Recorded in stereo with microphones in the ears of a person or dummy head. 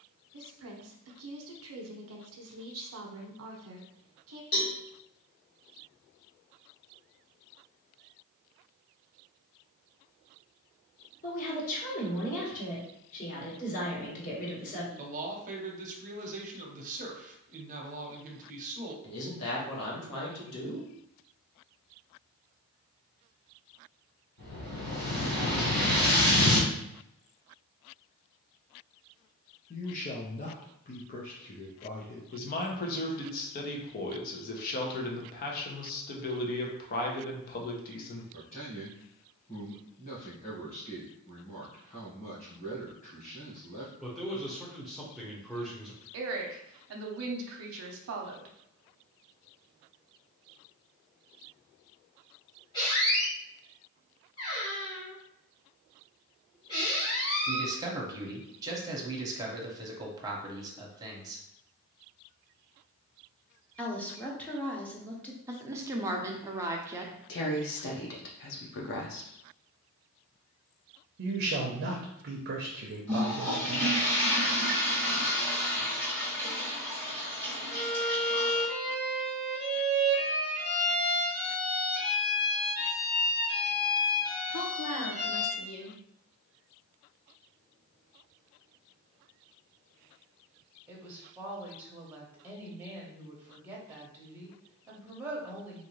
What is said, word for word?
His friends, accused of treason against his liege sovereign, Arthur, came But we have a charming morning after it, she added, desiring to get rid of the subject. The law favored this realization of the serf in not allowing him to be sold. And isn't that what I'm trying to do? You shall not be persecuted by him. His mind preserved its steady poise, as if sheltered in the passionless stability of private and public decency. D'Artagnan, whom nothing ever escaped, remarked how much redder Truchen's left. But there was a certain something in Pershing's... Eric and the winged creatures followed. We discover beauty just as we discover the physical properties of things. Alice rubbed her eyes and looked at... Hasn't Mister Marvin arrived yet? Terry studied it as we progressed. You shall not be persecuted by him. Talk loud, the rest of you. It was folly to elect any man who would forget that duty and promote only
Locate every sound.
0.3 s a woman speaking: 75° right (ahead or behind), 0.9 m
4.5 s a cowbell: 45° left (ahead or behind), 1.3 m
11.2 s a woman speaking: 35° left (ahead or behind), 1.5 m
15.0 s a man speaking: 45° right (ahead or behind), 0.9 m
19.0 s a man speaking: 75° left (ahead or behind), 1.5 m
24.4 s an explosion: 35° left (ahead or behind), 1.7 m
29.7 s a man speaking: 35° left (ahead or behind), 0.5 m
32.3 s a man speaking: 45° left (ahead or behind), 0.9 m
38.3 s a man speaking: 35° left (ahead or behind), 1.6 m
44.0 s a man speaking: 5° right (ahead or behind), 0.9 m
46.1 s a woman speaking: 70° right (ahead or behind), 0.8 m
52.7 s a squeak: 20° left (ahead or behind), 0.9 m
57.5 s a man speaking: 25° right (ahead or behind), 1.0 m
63.8 s a woman speaking: centre (ahead or behind), 0.8 m
65.5 s a woman speaking: 20° right (ahead or behind), 0.7 m
67.3 s a woman speaking: 65° left (ahead or behind), 0.8 m
71.2 s a man speaking: 45° right (ahead or behind), 0.6 m
73.1 s a toilet flushing: 10° left (ahead or behind), 1.6 m
77.7 s a violin: 25° left (ahead or behind), 1.7 m
84.5 s a woman speaking: 90° left, 1.0 m
90.9 s a woman speaking: 15° right (ahead or behind), 1.0 m